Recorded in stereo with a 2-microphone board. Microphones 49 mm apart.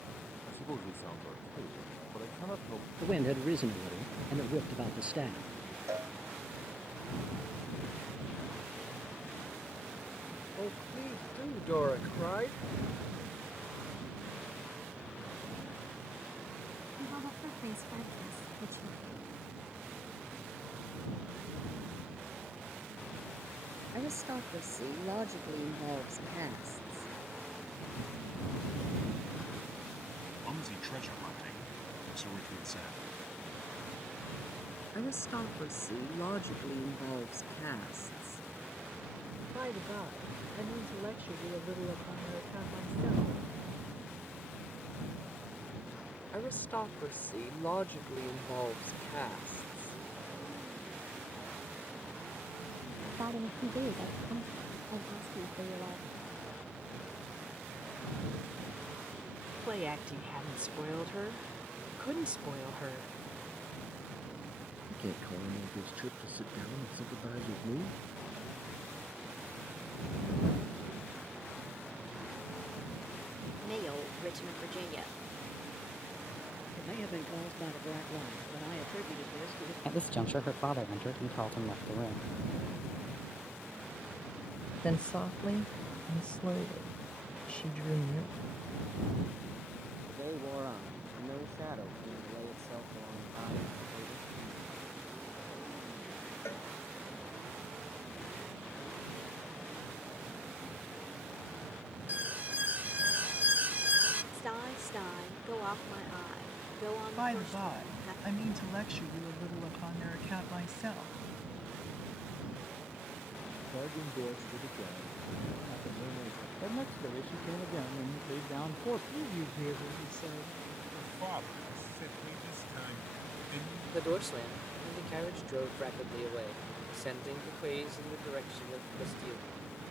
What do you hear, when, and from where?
0.5 s a man speaking: 50° left (ahead or behind)
3.0 s a man speaking: 25° right (ahead or behind)
5.9 s a cowbell: 75° right (ahead or behind)
10.6 s a man speaking: 35° left (ahead or behind)
17.0 s a woman speaking: 60° right (ahead or behind)
23.9 s a woman speaking: 80° right
30.4 s a man speaking: 10° left (ahead or behind)
34.9 s a woman speaking: 65° left (ahead or behind)
39.5 s a woman speaking: 45° right (ahead or behind)
46.3 s a woman speaking: 40° left (ahead or behind)
53.0 s a woman speaking: 85° right
59.7 s a woman speaking: 25° right (ahead or behind)
64.9 s a man speaking: 30° right (ahead or behind)
73.6 s a woman speaking: 5° right (ahead or behind)
76.8 s a man speaking: 25° left (ahead or behind)
79.8 s a man speaking: 30° left (ahead or behind)
84.8 s a woman speaking: 25° left (ahead or behind)
90.1 s a man speaking: 65° right (ahead or behind)
96.5 s a cowbell: 60° left (ahead or behind)
102.1 s an alarm: 35° right (ahead or behind)
104.3 s a woman speaking: 10° right (ahead or behind)
107.2 s a woman speaking: 15° right (ahead or behind)
113.6 s a man speaking: 75° left (ahead or behind)
116.6 s a man speaking: 35° left (ahead or behind)
119.1 s a woman speaking: 25° left (ahead or behind)
120.9 s a man speaking: 55° right (ahead or behind)
123.9 s a man speaking: 5° right (ahead or behind)